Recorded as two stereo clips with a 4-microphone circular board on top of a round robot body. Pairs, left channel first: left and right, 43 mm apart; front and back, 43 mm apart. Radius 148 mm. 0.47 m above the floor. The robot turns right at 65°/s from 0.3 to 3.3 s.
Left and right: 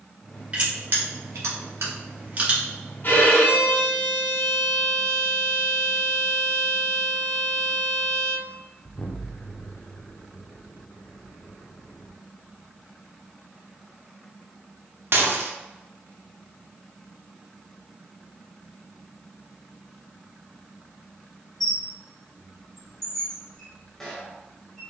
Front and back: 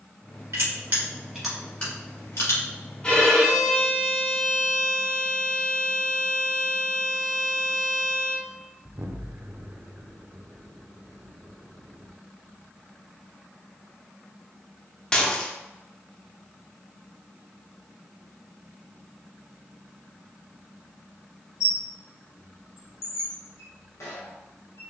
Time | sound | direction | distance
0.5 | crushing | 160° right | 1.6 m
3.0 | a violin | 60° left | 1.5 m
8.8 | an explosion | 140° left | 0.6 m
15.1 | dishes clattering | 75° right | 0.9 m
21.6 | a squeak | 10° left | 0.5 m